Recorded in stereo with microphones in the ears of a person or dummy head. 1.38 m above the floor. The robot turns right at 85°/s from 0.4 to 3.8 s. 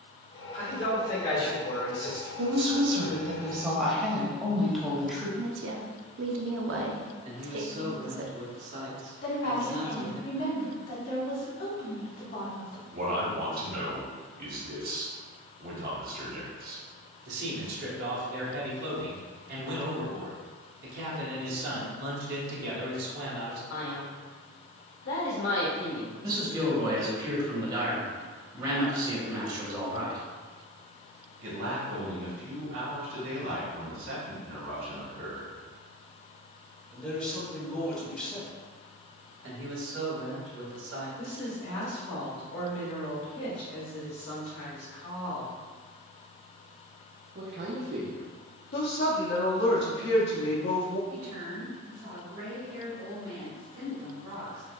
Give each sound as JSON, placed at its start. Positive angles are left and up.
{"t": 0.5, "sound": "a man speaking", "azimuth_deg": 10, "distance_m": 1.4}
{"t": 2.4, "sound": "a woman speaking", "azimuth_deg": -120, "distance_m": 1.1}
{"t": 5.4, "sound": "a woman speaking", "side_deg": -70, "distance_m": 0.5}
{"t": 7.2, "sound": "a man speaking", "side_deg": -45, "distance_m": 1.2}
{"t": 9.2, "sound": "a woman speaking", "side_deg": 50, "distance_m": 1.3}
{"t": 12.9, "sound": "a man speaking", "side_deg": -45, "distance_m": 0.8}
{"t": 17.2, "sound": "a man speaking", "side_deg": -65, "distance_m": 1.3}
{"t": 23.7, "sound": "a man speaking", "side_deg": 60, "distance_m": 1.0}
{"t": 26.2, "sound": "a man speaking", "side_deg": -25, "distance_m": 1.3}
{"t": 31.4, "sound": "a man speaking", "side_deg": -80, "distance_m": 1.5}
{"t": 36.9, "sound": "a man speaking", "side_deg": 10, "distance_m": 1.1}
{"t": 39.4, "sound": "a man speaking", "side_deg": -85, "distance_m": 1.6}
{"t": 41.2, "sound": "a woman speaking", "side_deg": 80, "distance_m": 1.9}
{"t": 47.4, "sound": "a man speaking", "side_deg": -60, "distance_m": 0.6}
{"t": 48.7, "sound": "a woman speaking", "side_deg": 75, "distance_m": 1.1}
{"t": 51.1, "sound": "a woman speaking", "side_deg": -30, "distance_m": 1.5}